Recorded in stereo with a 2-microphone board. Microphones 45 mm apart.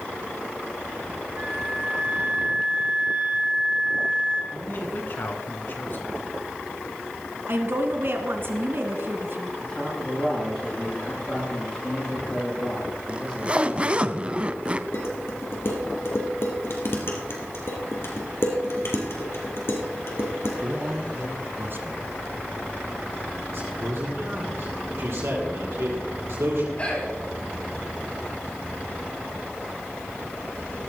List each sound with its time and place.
1.4 s a flute: 35° right (ahead or behind), 7 m
4.5 s a man speaking: 50° left (ahead or behind), 2.5 m
7.5 s a woman speaking: 55° right (ahead or behind), 2.0 m
9.6 s a man speaking: 20° left (ahead or behind), 8 m
13.1 s a zipper: 25° right (ahead or behind), 0.6 m
14.9 s dishes clattering: 60° left (ahead or behind), 3.5 m
20.6 s a man speaking: 55° right (ahead or behind), 1.9 m
23.5 s a man speaking: 65° right (ahead or behind), 6 m
26.8 s a man speaking: 30° left (ahead or behind), 5 m